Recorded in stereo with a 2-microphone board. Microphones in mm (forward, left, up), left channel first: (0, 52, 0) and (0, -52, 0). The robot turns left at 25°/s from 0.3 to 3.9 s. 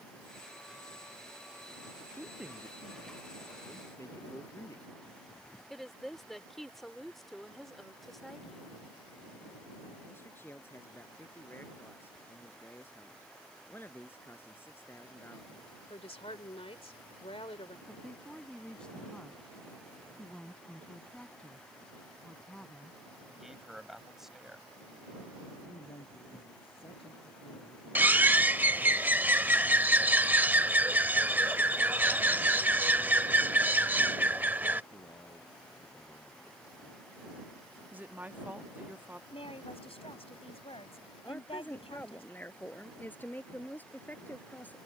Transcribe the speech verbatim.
Two things that you make it worth reading. It is this that Keats alludes to in his Ode to Psyche. Mister Childs has about fifty rare clocks in his greatest home. One of these cost him six thousand dollars. Her disheartened knights rallied over. But before he reached the park, he went into a factory, or tavern. Gave her a baffled stare. He went such an Is it my fault that your father... Mary was distressed at these words. Our present problem, therefore, is to make the most effective possible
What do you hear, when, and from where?
2.0 s a man speaking: 160° right; by 4.8 s 150° left
5.7 s a woman speaking: centre (ahead or behind)
10.1 s a man speaking: 20° left (ahead or behind)
15.9 s a woman speaking: 70° left (ahead or behind)
17.9 s a woman speaking: 10° left (ahead or behind)
23.3 s a man speaking: 5° right (ahead or behind)
25.6 s a woman speaking: 60° left (ahead or behind)
27.9 s a bird: 20° right (ahead or behind)
34.9 s a man speaking: 40° left (ahead or behind)
37.9 s a woman speaking: 15° right (ahead or behind)
39.3 s a woman speaking: 70° left (ahead or behind)
41.2 s a woman speaking: 15° left (ahead or behind)